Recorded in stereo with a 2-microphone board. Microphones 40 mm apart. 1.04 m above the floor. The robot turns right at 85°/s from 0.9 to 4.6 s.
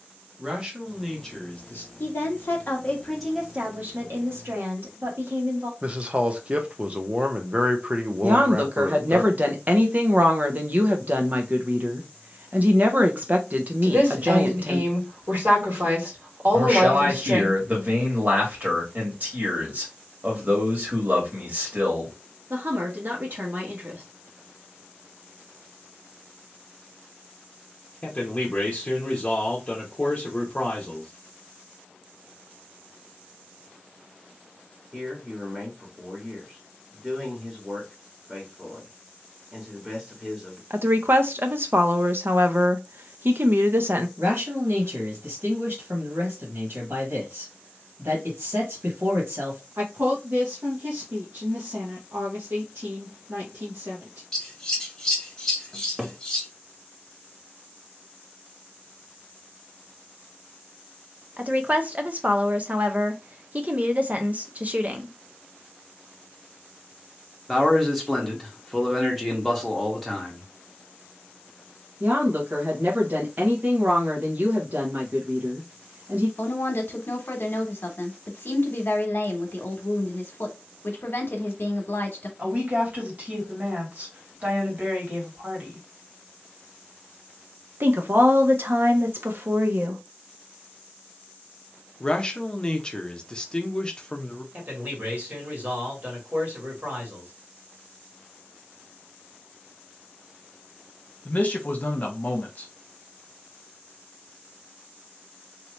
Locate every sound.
0.4 s a man speaking: 20° right, 1.3 m; by 1.9 s 65° left, 1.3 m
2.0 s a woman speaking: 75° left, 1.4 m; by 5.7 s 65° right, 1.4 m
5.8 s a man speaking: 30° right (ahead or behind), 0.7 m
8.2 s a woman speaking: 40° right (ahead or behind), 0.8 m
13.8 s a woman speaking: 55° right (ahead or behind), 1.9 m
16.5 s a man speaking: 40° right (ahead or behind), 1.8 m
22.5 s a woman speaking: 50° right (ahead or behind), 1.4 m
28.0 s a man speaking: 20° left (ahead or behind), 0.9 m
34.9 s a man speaking: 10° right (ahead or behind), 1.4 m
40.7 s a woman speaking: 60° right (ahead or behind), 0.5 m
44.2 s a man speaking: 65° right (ahead or behind), 1.7 m
49.8 s a woman speaking: 60° right (ahead or behind), 1.0 m
54.3 s scissors: 15° left (ahead or behind), 1.4 m
55.7 s a cupboard door: 25° right (ahead or behind), 0.7 m
61.4 s a woman speaking: 40° right (ahead or behind), 0.7 m
67.5 s a man speaking: centre (ahead or behind), 1.3 m
72.0 s a woman speaking: 45° right (ahead or behind), 1.1 m
76.4 s a woman speaking: 60° left (ahead or behind), 1.0 m
82.4 s a woman speaking: 40° right (ahead or behind), 1.9 m
87.8 s a woman speaking: 60° right (ahead or behind), 0.8 m
92.0 s a man speaking: 20° left (ahead or behind), 0.7 m
94.5 s a man speaking: 45° right (ahead or behind), 1.8 m
101.2 s a man speaking: 40° left (ahead or behind), 1.1 m